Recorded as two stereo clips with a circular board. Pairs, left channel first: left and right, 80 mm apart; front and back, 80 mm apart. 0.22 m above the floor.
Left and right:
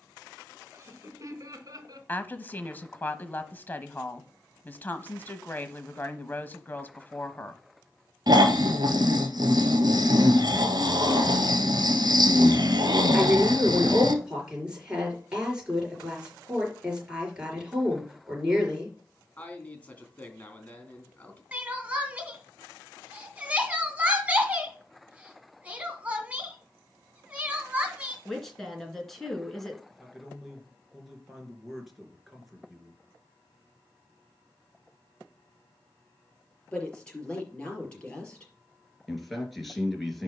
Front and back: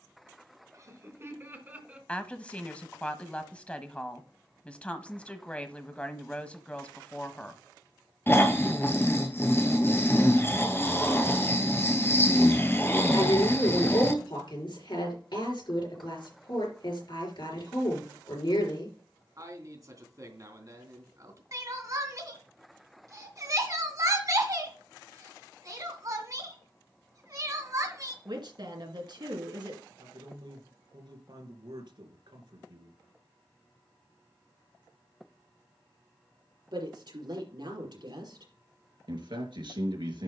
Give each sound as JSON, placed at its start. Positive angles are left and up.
{"t": 0.7, "sound": "laughter", "azimuth_deg": -140, "distance_m": 2.5}
{"t": 2.1, "sound": "a woman speaking", "azimuth_deg": 55, "distance_m": 1.0}
{"t": 8.3, "sound": "snoring", "azimuth_deg": -60, "distance_m": 1.2}
{"t": 13.1, "sound": "a woman speaking", "azimuth_deg": -10, "distance_m": 5.0}
{"t": 19.4, "sound": "a man speaking", "azimuth_deg": 155, "distance_m": 2.5}
{"t": 21.5, "sound": "crying", "azimuth_deg": -155, "distance_m": 1.9}
{"t": 28.2, "sound": "a woman speaking", "azimuth_deg": 175, "distance_m": 3.0}
{"t": 29.9, "sound": "a man speaking", "azimuth_deg": 180, "distance_m": 3.0}
{"t": 36.7, "sound": "a woman speaking", "azimuth_deg": 165, "distance_m": 4.0}
{"t": 39.1, "sound": "a man speaking", "azimuth_deg": 180, "distance_m": 3.5}